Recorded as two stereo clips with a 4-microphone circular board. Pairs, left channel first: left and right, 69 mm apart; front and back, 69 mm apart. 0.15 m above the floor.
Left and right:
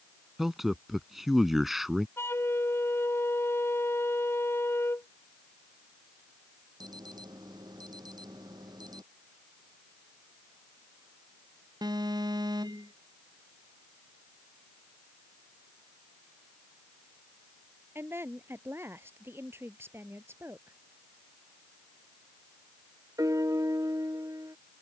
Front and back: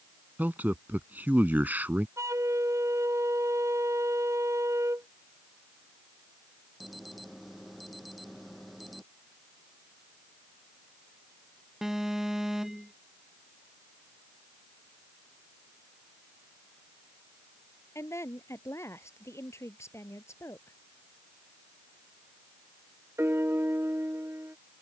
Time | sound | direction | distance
0.4 | a man speaking | 170° right | ?
2.2 | a flute | 140° left | ?
6.8 | an alarm | 90° right | ?
11.8 | an alarm | 95° right | ?
17.9 | a woman speaking | 40° right | ?
23.2 | a piano | 125° right | ?